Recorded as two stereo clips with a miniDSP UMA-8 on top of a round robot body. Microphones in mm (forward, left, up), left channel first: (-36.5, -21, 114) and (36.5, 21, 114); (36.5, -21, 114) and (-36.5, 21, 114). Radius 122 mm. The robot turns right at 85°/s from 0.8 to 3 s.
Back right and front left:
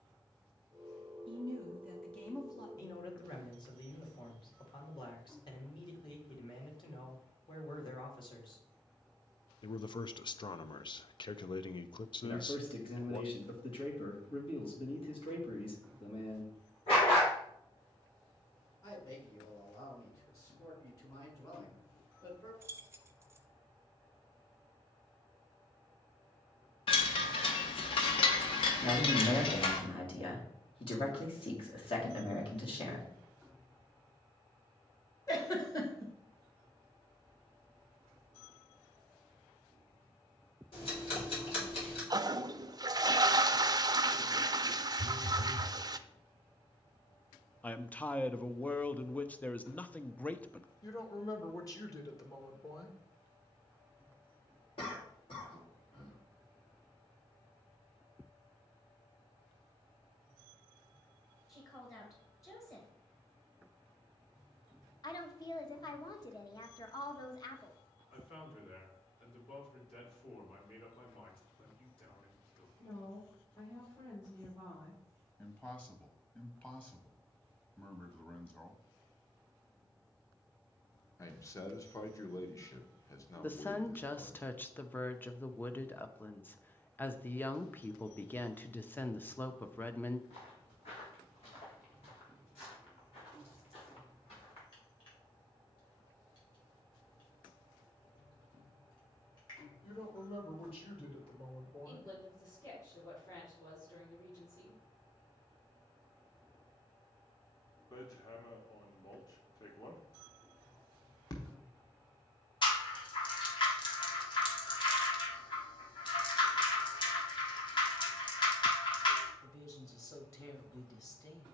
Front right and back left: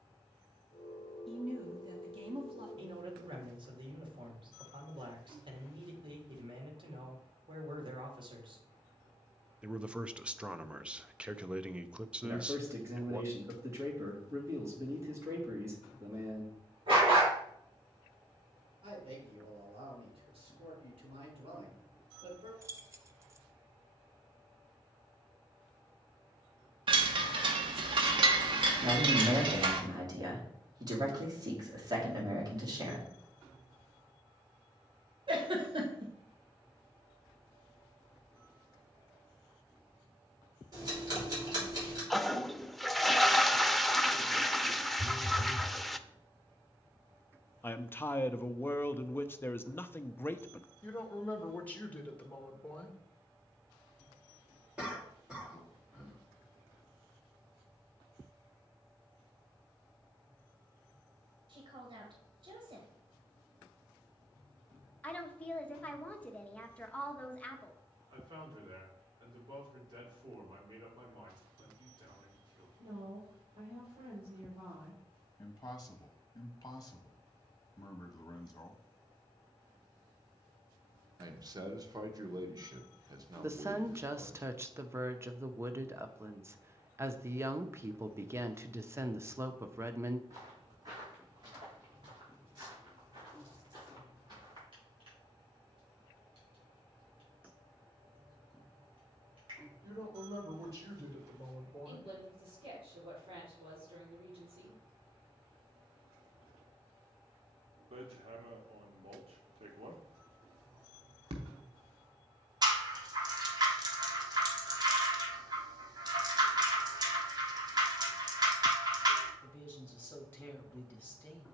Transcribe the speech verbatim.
He knew that the game of He life. noted the remnants of the uniforms upon the blacks, and immediately he demanded to know where were their officers. They were the first astronomers, calculating eclipses. And our first examination of the draper reveals beneath his draperies the man. I beg you will allow me to escort you to my dwelling, but first... Not even America wants an idea. He directly seeks a second American to share it. I am tired of a world in which there is nothing great but... You don't remember what you did at the moment, boy. She called out, Joseph. I don't feel as if I wanted any after all those apples. I found her there, and above her dead form I made up my mind to hunt you down and kill you. No, I have friends nearby. Impossible, impossible, murmured Lorenzo. I am satisfied your ladyship has not... The sun just touched the verge of the wooded uplands as the young people began to descend the slope of Redmond. You don't remember what you did at the moment, boy. England was a sketch of what France was during the Regency. Sledgehammer on mulch. Take one. The visions are so terribly distinct.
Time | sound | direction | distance
1.3 | a woman speaking | 55° left | 1.7 m
2.8 | a man speaking | 160° left | 2 m
9.6 | a man speaking | 135° right | 0.6 m
12.2 | a man speaking | 150° right | 2 m
16.9 | a dog barking | 175° right | 4 m
18.8 | a man speaking | 165° left | 4 m
22.6 | keys jangling | 95° left | 0.6 m
26.9 | a chime | straight behind | 0.6 m
28.8 | a man speaking | 165° right | 2.5 m
35.3 | a giggle | 165° left | 1.7 m
40.7 | ticking | 165° right | 3.5 m
42.1 | a toilet flushing | 60° left | 0.5 m
45.0 | a phone buzzing | 15° left | 0.7 m
47.6 | a man speaking | 85° right | 0.6 m
50.8 | a woman speaking | 100° right | 1.5 m
54.8 | a cough | 130° right | 3 m
61.5 | a woman speaking | 160° left | 1.7 m
65.0 | a woman speaking | 105° right | 1.0 m
68.1 | a man speaking | 170° right | 3.5 m
72.8 | a woman speaking | 160° left | 4 m
75.4 | a man speaking | 80° right | 1.4 m
81.2 | a man speaking | 170° left | 1.1 m
83.4 | a woman speaking | 165° left | 0.8 m
90.3 | footsteps | 155° right | 1.6 m
94.7 | crushing | 175° left | 4.5 m
99.8 | a woman speaking | 160° right | 4 m
101.8 | a woman speaking | 160° left | 4.5 m
107.9 | hammering | 160° left | 0.8 m
112.6 | a rattle | 175° right | 1.7 m
119.4 | a woman speaking | 95° right | 2 m